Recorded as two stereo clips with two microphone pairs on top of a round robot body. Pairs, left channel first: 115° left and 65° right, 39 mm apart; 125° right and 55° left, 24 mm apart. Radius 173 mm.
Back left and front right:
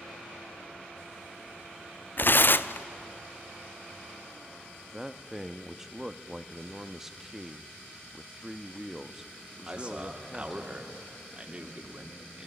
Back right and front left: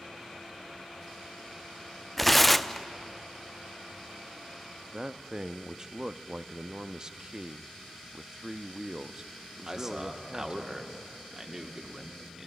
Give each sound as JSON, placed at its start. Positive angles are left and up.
{"t": 2.2, "sound": "tearing paper", "azimuth_deg": 145, "distance_m": 0.7}
{"t": 4.9, "sound": "a man speaking", "azimuth_deg": 15, "distance_m": 0.8}
{"t": 9.7, "sound": "a man speaking", "azimuth_deg": 0, "distance_m": 2.0}